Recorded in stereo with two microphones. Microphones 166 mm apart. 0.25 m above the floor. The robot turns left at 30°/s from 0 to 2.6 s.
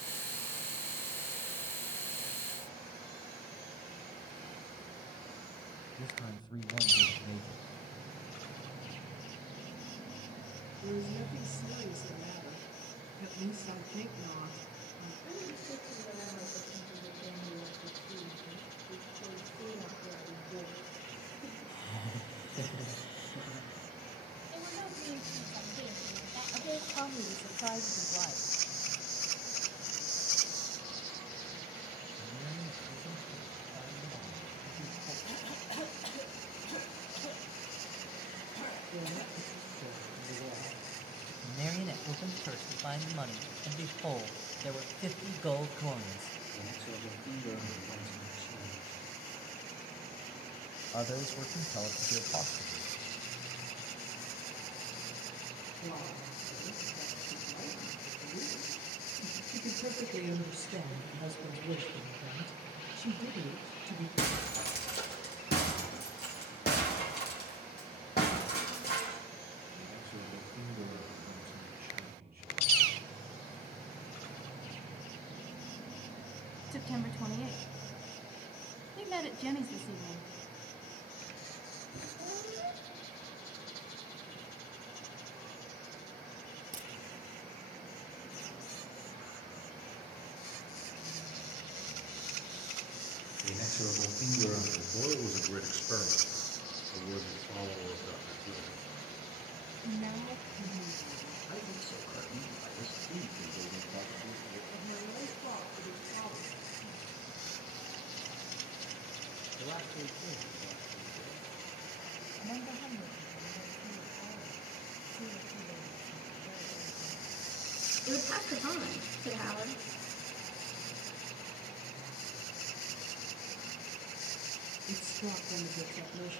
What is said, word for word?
This time three one was Nathan. There is nothing serious the matter. At least I think not. I was just to let out the people that came to us for food, which chose food out there with bullets. It was not being too something. I dare tell me the surprise of his life. Marionette opened the purse to find the money, and behold, there were fifty gold coins. Others were compelled to give hostages. She could perfectly understand her husband's wish for that. She did it to be September twenty-eighth. We met at Jenny's this evening. The inexorable finger. Although it was a great experiment, a worthy follower of Doctor Good. Now, I think so, Carton. I was pleased in building practices with my own thought for this problem. The last three things was last Tuesday. Among the hundreds of them, two or three days. It was past the time, said Howard. It's struck when it gets up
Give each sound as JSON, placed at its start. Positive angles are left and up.
{"t": 6.0, "sound": "a man speaking", "side_deg": 25, "distance_m": 1.0}
{"t": 10.8, "sound": "a woman speaking", "side_deg": -55, "distance_m": 2.5}
{"t": 15.2, "sound": "a woman speaking", "side_deg": 15, "distance_m": 6.0}
{"t": 21.7, "sound": "laughter", "side_deg": 30, "distance_m": 3.0}
{"t": 24.5, "sound": "a woman speaking", "side_deg": -35, "distance_m": 1.7}
{"t": 26.5, "sound": "a woman speaking", "side_deg": 20, "distance_m": 1.1}
{"t": 32.2, "sound": "a man speaking", "side_deg": -10, "distance_m": 1.4}
{"t": 35.2, "sound": "a cough", "side_deg": 35, "distance_m": 1.2}
{"t": 38.9, "sound": "a man speaking", "side_deg": -70, "distance_m": 5.0}
{"t": 41.4, "sound": "a man speaking", "side_deg": 0, "distance_m": 1.2}
{"t": 46.5, "sound": "a man speaking", "side_deg": 30, "distance_m": 6.0}
{"t": 50.9, "sound": "a man speaking", "side_deg": 20, "distance_m": 1.0}
{"t": 55.8, "sound": "a woman speaking", "side_deg": 60, "distance_m": 7.0}
{"t": 59.5, "sound": "a woman speaking", "side_deg": -65, "distance_m": 5.5}
{"t": 64.2, "sound": "breaking glass", "side_deg": 70, "distance_m": 7.5}
{"t": 69.8, "sound": "a man speaking", "side_deg": -65, "distance_m": 6.5}
{"t": 76.7, "sound": "a woman speaking", "side_deg": 0, "distance_m": 1.5}
{"t": 81.9, "sound": "a squeak", "side_deg": -75, "distance_m": 1.4}
{"t": 86.7, "sound": "a crack", "side_deg": -50, "distance_m": 5.0}
{"t": 93.4, "sound": "a man speaking", "side_deg": 70, "distance_m": 5.5}
{"t": 94.9, "sound": "a man speaking", "side_deg": 10, "distance_m": 3.0}
{"t": 99.8, "sound": "a woman speaking", "side_deg": -55, "distance_m": 2.5}
{"t": 101.5, "sound": "a man speaking", "side_deg": 30, "distance_m": 3.5}
{"t": 103.1, "sound": "a man speaking", "side_deg": -70, "distance_m": 3.5}
{"t": 104.7, "sound": "a woman speaking", "side_deg": 60, "distance_m": 2.5}
{"t": 109.6, "sound": "a man speaking", "side_deg": 40, "distance_m": 4.0}
{"t": 112.4, "sound": "a woman speaking", "side_deg": 20, "distance_m": 1.1}
{"t": 118.1, "sound": "a woman speaking", "side_deg": -10, "distance_m": 4.0}
{"t": 124.9, "sound": "a woman speaking", "side_deg": -50, "distance_m": 2.5}